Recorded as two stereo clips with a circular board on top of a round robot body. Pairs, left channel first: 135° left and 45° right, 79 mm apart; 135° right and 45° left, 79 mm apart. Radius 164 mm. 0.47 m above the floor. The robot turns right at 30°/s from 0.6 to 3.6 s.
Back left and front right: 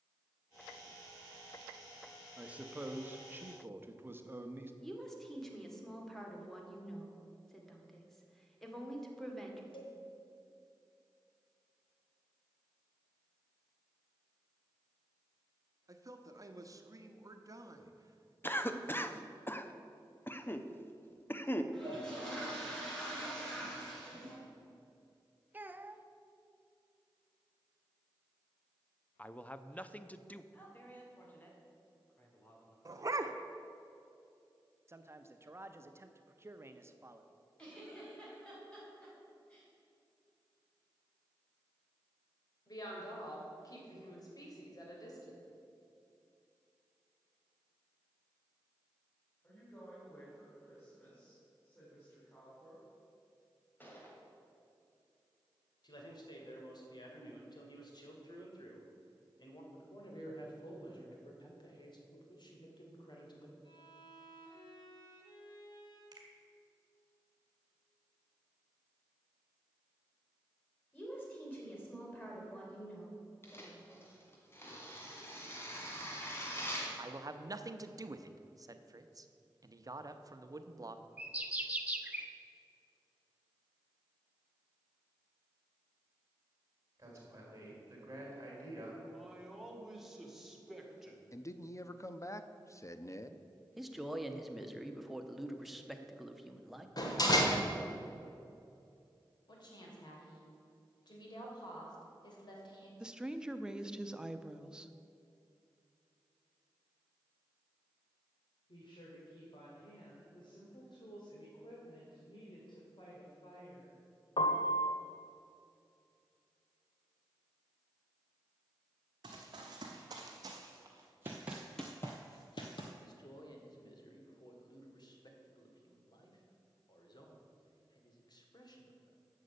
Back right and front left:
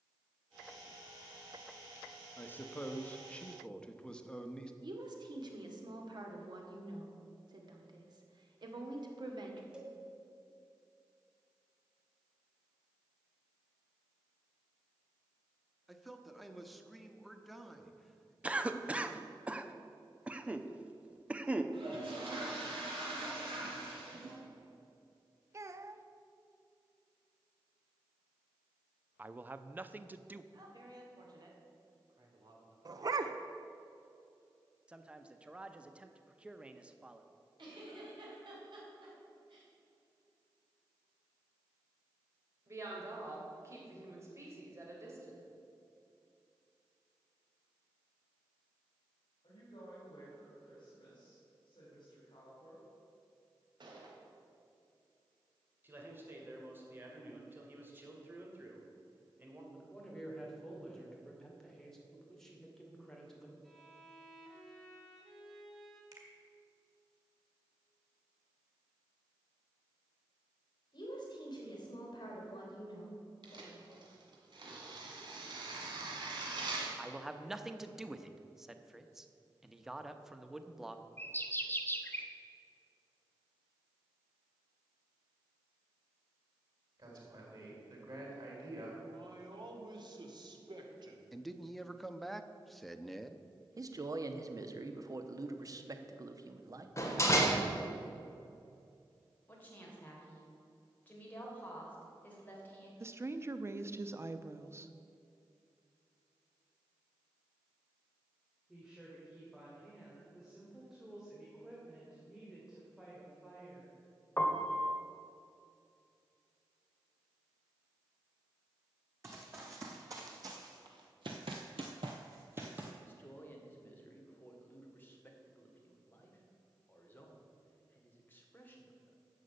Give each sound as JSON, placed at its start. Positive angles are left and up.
{"t": 2.4, "sound": "a man speaking", "azimuth_deg": -105, "distance_m": 1.1}
{"t": 4.8, "sound": "a woman speaking", "azimuth_deg": 50, "distance_m": 2.0}
{"t": 9.7, "sound": "a cowbell", "azimuth_deg": 125, "distance_m": 1.4}
{"t": 15.9, "sound": "a man speaking", "azimuth_deg": -45, "distance_m": 1.2}
{"t": 18.4, "sound": "a cough", "azimuth_deg": 105, "distance_m": 1.0}
{"t": 21.7, "sound": "a toilet flushing", "azimuth_deg": 55, "distance_m": 3.0}
{"t": 25.5, "sound": "a child speaking", "azimuth_deg": 15, "distance_m": 0.8}
{"t": 29.2, "sound": "a man speaking", "azimuth_deg": 85, "distance_m": 0.7}
{"t": 30.5, "sound": "a man speaking", "azimuth_deg": 70, "distance_m": 2.5}
{"t": 32.9, "sound": "a dog barking", "azimuth_deg": 5, "distance_m": 0.7}
{"t": 34.9, "sound": "a man speaking", "azimuth_deg": -20, "distance_m": 1.0}
{"t": 37.6, "sound": "a giggle", "azimuth_deg": 60, "distance_m": 3.5}
{"t": 42.7, "sound": "a woman speaking", "azimuth_deg": 95, "distance_m": 3.0}
{"t": 49.4, "sound": "a woman speaking", "azimuth_deg": -165, "distance_m": 4.0}
{"t": 53.8, "sound": "a gunshot", "azimuth_deg": 70, "distance_m": 2.0}
{"t": 55.8, "sound": "a man speaking", "azimuth_deg": 110, "distance_m": 2.5}
{"t": 59.7, "sound": "a man speaking", "azimuth_deg": 140, "distance_m": 2.5}
{"t": 63.6, "sound": "a violin", "azimuth_deg": 135, "distance_m": 1.9}
{"t": 66.1, "sound": "a finger snap", "azimuth_deg": -5, "distance_m": 2.0}
{"t": 70.9, "sound": "a woman speaking", "azimuth_deg": -160, "distance_m": 3.5}
{"t": 73.4, "sound": "tearing paper", "azimuth_deg": 75, "distance_m": 2.0}
{"t": 77.0, "sound": "a man speaking", "azimuth_deg": -40, "distance_m": 0.9}
{"t": 81.2, "sound": "a bird", "azimuth_deg": -100, "distance_m": 1.2}
{"t": 87.0, "sound": "a man speaking", "azimuth_deg": 10, "distance_m": 4.0}
{"t": 89.1, "sound": "a man speaking", "azimuth_deg": 40, "distance_m": 2.0}
{"t": 91.3, "sound": "a man speaking", "azimuth_deg": 135, "distance_m": 0.8}
{"t": 93.8, "sound": "a man speaking", "azimuth_deg": 45, "distance_m": 1.1}
{"t": 97.0, "sound": "a door slam", "azimuth_deg": 170, "distance_m": 1.6}
{"t": 99.5, "sound": "a woman speaking", "azimuth_deg": 155, "distance_m": 2.5}
{"t": 103.0, "sound": "a woman speaking", "azimuth_deg": 30, "distance_m": 0.8}
{"t": 108.7, "sound": "a woman speaking", "azimuth_deg": 130, "distance_m": 2.0}
{"t": 114.4, "sound": "a piano", "azimuth_deg": 155, "distance_m": 0.9}
{"t": 119.2, "sound": "running footsteps", "azimuth_deg": -10, "distance_m": 1.5}
{"t": 123.0, "sound": "a man speaking", "azimuth_deg": 160, "distance_m": 2.0}